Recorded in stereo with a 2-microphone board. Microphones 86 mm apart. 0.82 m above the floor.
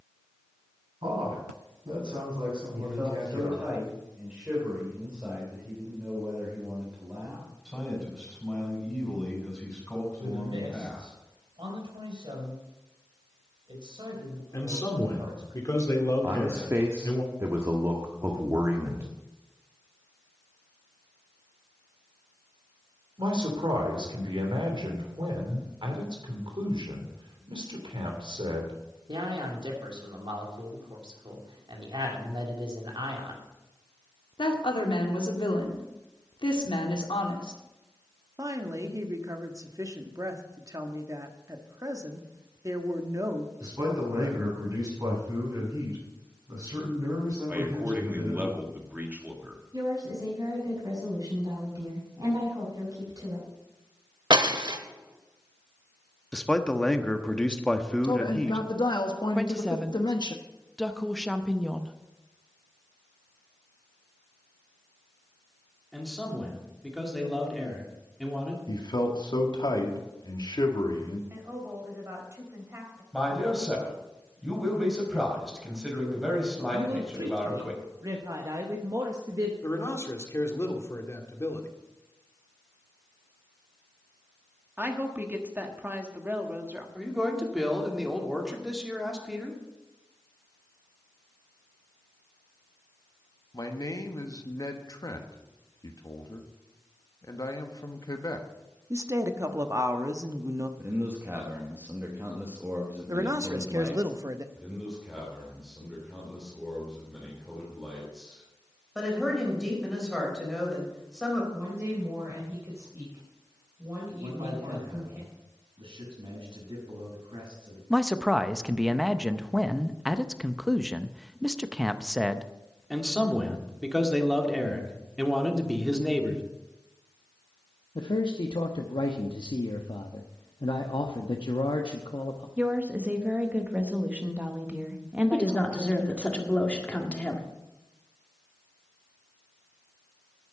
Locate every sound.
1.0 s a man speaking: 75° right (ahead or behind), 5 m
2.7 s a man speaking: 15° right (ahead or behind), 3.5 m
7.7 s a man speaking: centre (ahead or behind), 4.5 m
10.2 s a man speaking: 70° right (ahead or behind), 4.5 m
14.5 s a man speaking: 40° left (ahead or behind), 1.9 m
16.2 s a man speaking: 30° right (ahead or behind), 1.3 m
23.2 s a man speaking: 75° right (ahead or behind), 3 m
29.1 s a man speaking: 65° right (ahead or behind), 2.5 m
34.4 s a woman speaking: 75° left (ahead or behind), 2 m
38.4 s a woman speaking: 40° right (ahead or behind), 1.3 m
43.6 s a man speaking: 45° right (ahead or behind), 6 m
47.5 s a man speaking: 20° right (ahead or behind), 1.9 m
49.7 s a woman speaking: 50° right (ahead or behind), 6.5 m
54.3 s breaking glass: 65° right (ahead or behind), 0.9 m
56.3 s a man speaking: 10° left (ahead or behind), 1.0 m
58.0 s a woman speaking: 55° left (ahead or behind), 1.1 m
59.4 s a woman speaking: centre (ahead or behind), 0.7 m
65.9 s a man speaking: 5° left (ahead or behind), 2.5 m
68.7 s a man speaking: 60° left (ahead or behind), 1.9 m
71.3 s a woman speaking: 30° right (ahead or behind), 3.5 m
73.1 s a man speaking: 5° right (ahead or behind), 4 m
76.7 s a woman speaking: 45° right (ahead or behind), 1.1 m
79.6 s a man speaking: 35° left (ahead or behind), 1.7 m
84.8 s a woman speaking: 20° right (ahead or behind), 1.4 m
87.0 s a man speaking: 5° right (ahead or behind), 2 m
93.5 s a man speaking: 45° left (ahead or behind), 1.3 m
98.9 s a woman speaking: 35° right (ahead or behind), 1.0 m
100.8 s a man speaking: 25° right (ahead or behind), 1.3 m
103.1 s a man speaking: 40° right (ahead or behind), 0.8 m
104.5 s a man speaking: 5° right (ahead or behind), 3.5 m
109.0 s a man speaking: centre (ahead or behind), 4 m
111.5 s a woman speaking: 30° right (ahead or behind), 3.5 m
114.2 s a man speaking: 85° right, 6.5 m
117.9 s a man speaking: 5° right (ahead or behind), 0.5 m
122.9 s a man speaking: centre (ahead or behind), 1.5 m
128.0 s a man speaking: 65° left (ahead or behind), 0.9 m
132.6 s a woman speaking: 20° right (ahead or behind), 1.2 m
135.3 s a woman speaking: 15° left (ahead or behind), 1.8 m